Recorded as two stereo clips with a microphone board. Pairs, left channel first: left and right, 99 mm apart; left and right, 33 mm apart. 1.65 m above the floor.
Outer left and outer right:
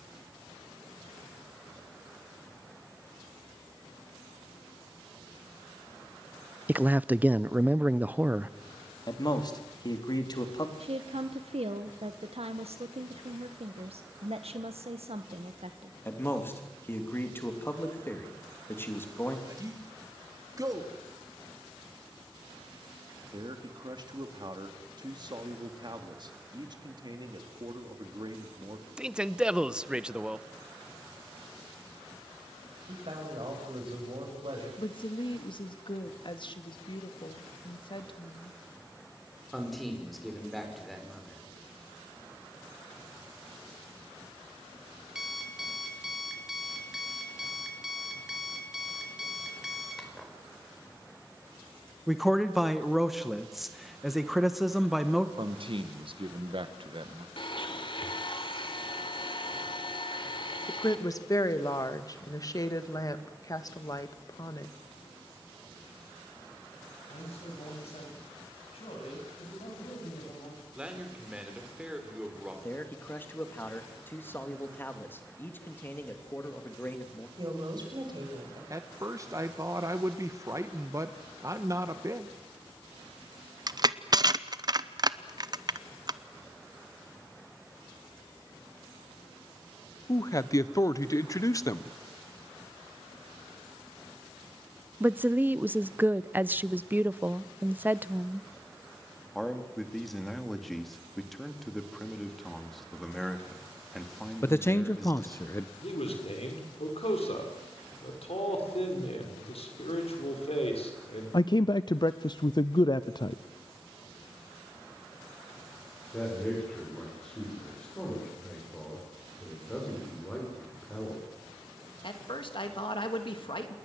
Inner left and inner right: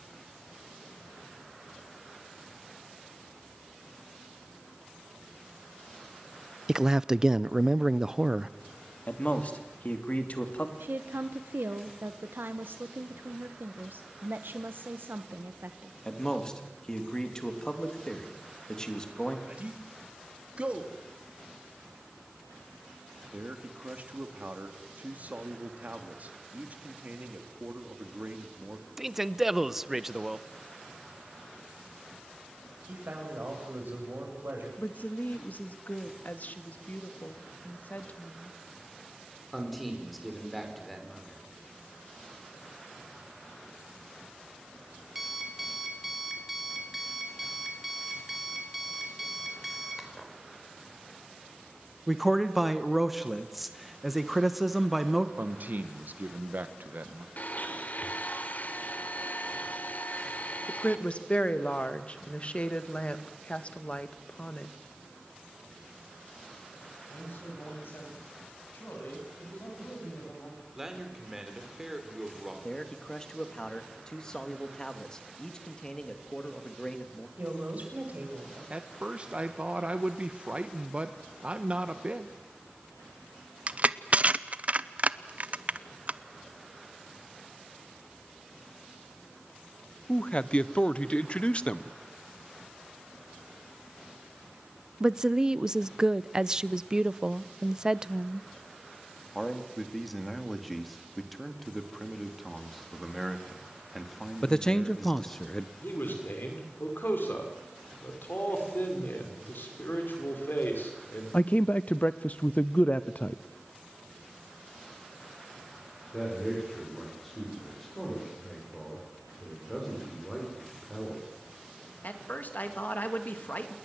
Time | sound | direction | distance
6.7 | a man speaking | 15° right (ahead or behind) | 0.5 m
9.1 | a man speaking | 45° left (ahead or behind) | 3 m
10.8 | a woman speaking | 80° right | 1.4 m
16.1 | a man speaking | 20° left (ahead or behind) | 3 m
19.5 | a man speaking | 35° right (ahead or behind) | 3 m
23.3 | a man speaking | 45° right (ahead or behind) | 3 m
29.0 | a man speaking | 10° right (ahead or behind) | 0.8 m
32.9 | a man speaking | 60° right (ahead or behind) | 8.5 m
34.8 | a woman speaking | 55° left (ahead or behind) | 2 m
39.5 | a man speaking | centre (ahead or behind) | 5.5 m
45.1 | an alarm clock | 5° right (ahead or behind) | 4.5 m
52.1 | a man speaking | centre (ahead or behind) | 1.3 m
55.4 | a man speaking | 60° right (ahead or behind) | 1.9 m
57.4 | a blender | 55° left (ahead or behind) | 2 m
60.7 | a woman speaking | 35° left (ahead or behind) | 1.7 m
67.1 | a man speaking | 85° left | 9.5 m
70.8 | a man speaking | 10° right (ahead or behind) | 4.5 m
72.6 | a man speaking | 20° left (ahead or behind) | 2.5 m
77.4 | a woman speaking | 45° right (ahead or behind) | 6.5 m
78.7 | a man speaking | 35° right (ahead or behind) | 1.2 m
83.7 | crushing | 40° right (ahead or behind) | 0.8 m
90.1 | a man speaking | 35° left (ahead or behind) | 1.0 m
95.0 | a woman speaking | 20° right (ahead or behind) | 0.6 m
99.3 | a man speaking | centre (ahead or behind) | 2.5 m
104.4 | a man speaking | 25° left (ahead or behind) | 0.7 m
105.8 | a man speaking | 80° left | 5.5 m
111.3 | a man speaking | 45° left (ahead or behind) | 0.5 m
116.1 | a man speaking | 15° left (ahead or behind) | 7 m
122.0 | a man speaking | 55° left (ahead or behind) | 2.5 m